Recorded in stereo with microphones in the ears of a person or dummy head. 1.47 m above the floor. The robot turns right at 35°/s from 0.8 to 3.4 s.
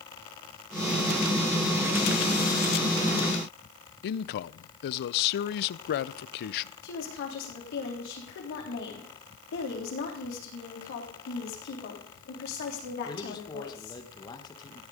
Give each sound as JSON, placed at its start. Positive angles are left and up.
{"t": 4.0, "sound": "a man speaking", "side_deg": 60, "distance_m": 0.5}
{"t": 6.8, "sound": "a woman speaking", "side_deg": 55, "distance_m": 3.5}
{"t": 13.1, "sound": "a man speaking", "side_deg": 20, "distance_m": 1.8}